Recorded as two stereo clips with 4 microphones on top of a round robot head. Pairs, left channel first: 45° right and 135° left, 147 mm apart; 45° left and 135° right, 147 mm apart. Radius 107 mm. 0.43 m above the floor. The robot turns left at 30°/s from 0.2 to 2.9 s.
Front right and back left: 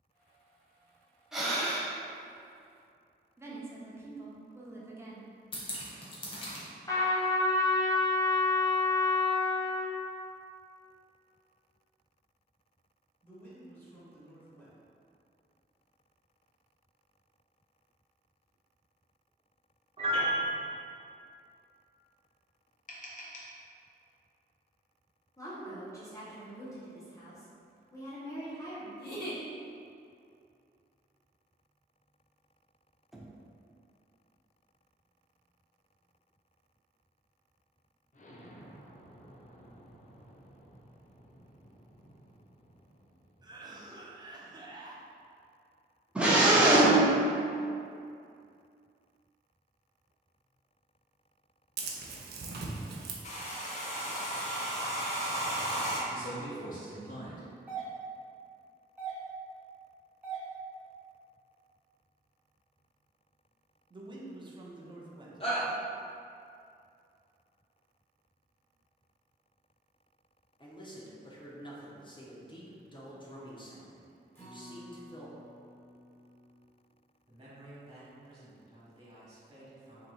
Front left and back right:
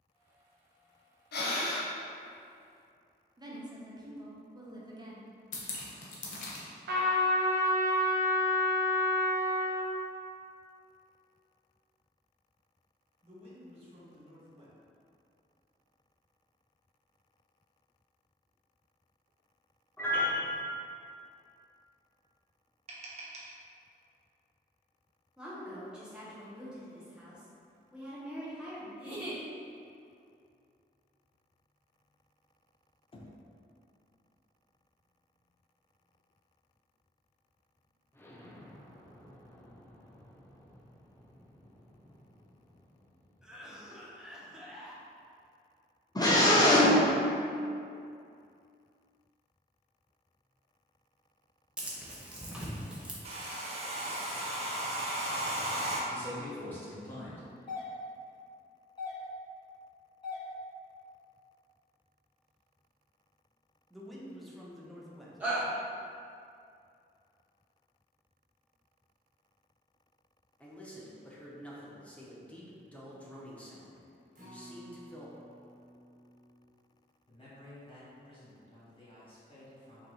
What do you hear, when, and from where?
1.3 s breathing: 45° left, 0.7 m; by 1.9 s 30° left, 0.7 m
3.4 s a woman speaking: 170° right, 0.8 m
5.5 s dripping: 10° left, 0.7 m
6.9 s a trumpet: 115° right, 0.6 m
13.2 s a man speaking: 115° right, 1.5 m
20.0 s a piano: 115° left, 1.0 m
22.9 s tapping: 85° right, 0.5 m
25.4 s a woman speaking: 55° right, 0.9 m
29.0 s a giggle: 50° right, 1.1 m
33.1 s knocking: 45° left, 0.6 m
38.1 s an explosion: 25° right, 0.5 m
43.4 s a cough: 145° left, 0.8 m
46.1 s a scream: 60° left, 0.8 m
51.8 s tearing paper: 140° left, 0.5 m
53.2 s a hair dryer: 85° right, 0.7 m
56.1 s a man speaking: 30° right, 1.6 m
57.7 s a doorbell: 65° left, 1.4 m
63.9 s a man speaking: 135° left, 0.8 m
65.4 s a shout: 60° right, 1.1 m
70.6 s a man speaking: 30° right, 0.9 m
74.3 s a guitar: 120° right, 1.1 m
77.3 s a man speaking: 85° left, 1.5 m